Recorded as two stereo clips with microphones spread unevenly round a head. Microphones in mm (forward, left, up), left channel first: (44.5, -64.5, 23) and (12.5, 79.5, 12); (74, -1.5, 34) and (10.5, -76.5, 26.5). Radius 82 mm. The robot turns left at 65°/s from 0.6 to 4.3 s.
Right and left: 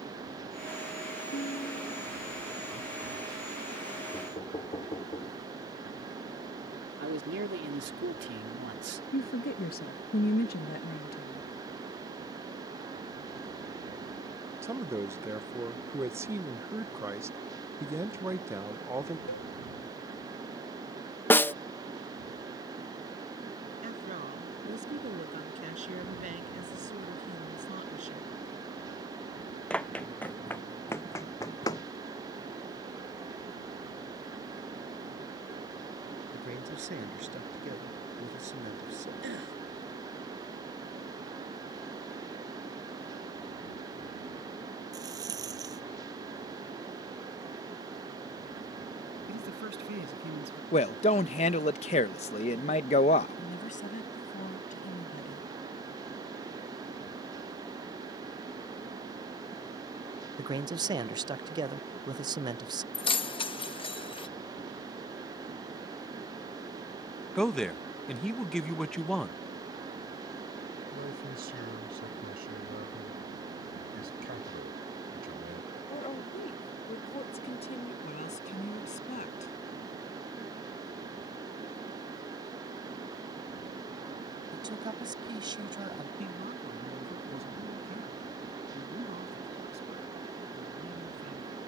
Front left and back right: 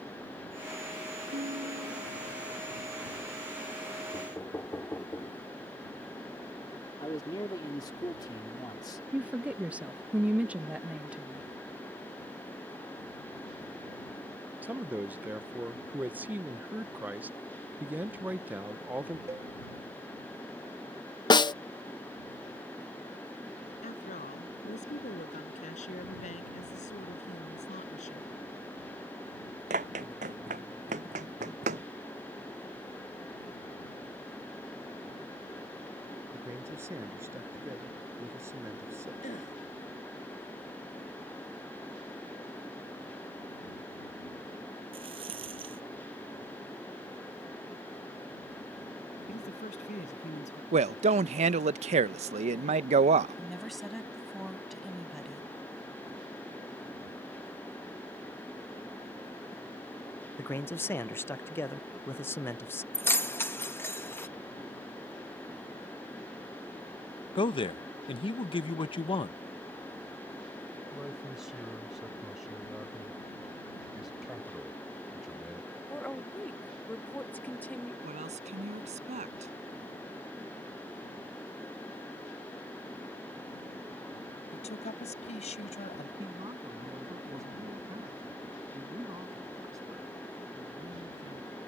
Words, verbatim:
I was nearly in the school team once. You forget yourself when you mention that name to me. Some of those, therefore, who had seen and heard Christ began to write down all that. After all, most people look on the cashier of a bank as a sort of human slot machine. The grains of sand are stuck together with a cement of silt. Well, don't handle it carelessly. It might go off. I never said it before to anybody. The grains of sand are stuck together with a cement of sand. Go there, and he will give you what you want. Life is serious, Monsieur Walker. Is capital, which you may. For a week, reports continue. What else can you expect? Took up his pea shooter and he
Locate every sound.
1.3 s a guitar: 110° right; by 2.3 s 175° right
4.1 s knocking: 5° right; by 5.5 s 15° right
7.0 s a man speaking: 115° left
9.1 s a woman speaking: 55° right
14.6 s a man speaking: 165° left
19.3 s a cowbell: 65° right
21.3 s a snare drum: straight ahead
23.8 s a woman speaking: 60° left
29.7 s running footsteps: 160° right; by 31.8 s 145° right
36.3 s a man speaking: 155° left
39.2 s a gasp: 95° left
44.9 s a rattle: 175° left
49.3 s a man speaking: 85° left
50.7 s a man speaking: 135° right
53.4 s a woman speaking: 40° right
60.4 s a man speaking: 105° left
62.9 s keys jangling: 20° right
67.3 s a man speaking: 10° left
70.9 s a man speaking: 140° left
75.9 s a woman speaking: 25° right
78.0 s a woman speaking: 130° right
84.5 s a woman speaking: 40° left
86.2 s a man speaking: 160° left